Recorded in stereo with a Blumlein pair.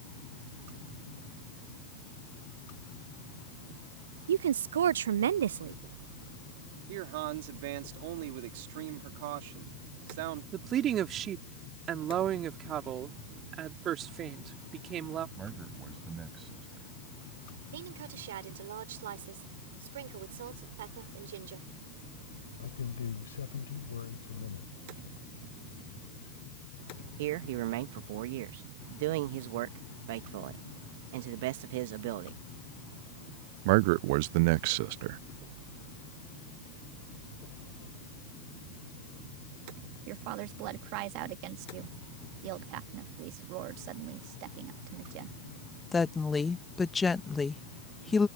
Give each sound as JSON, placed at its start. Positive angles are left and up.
{"t": 4.3, "sound": "a woman speaking", "azimuth_deg": -60}
{"t": 6.9, "sound": "a man speaking", "azimuth_deg": -50}
{"t": 10.5, "sound": "a woman speaking", "azimuth_deg": -30}
{"t": 15.4, "sound": "a man speaking", "azimuth_deg": -20}
{"t": 17.7, "sound": "a woman speaking", "azimuth_deg": -60}
{"t": 22.6, "sound": "a man speaking", "azimuth_deg": 70}
{"t": 27.2, "sound": "a man speaking", "azimuth_deg": -50}
{"t": 33.6, "sound": "a man speaking", "azimuth_deg": -50}
{"t": 40.1, "sound": "a woman speaking", "azimuth_deg": -45}
{"t": 45.9, "sound": "a woman speaking", "azimuth_deg": 10}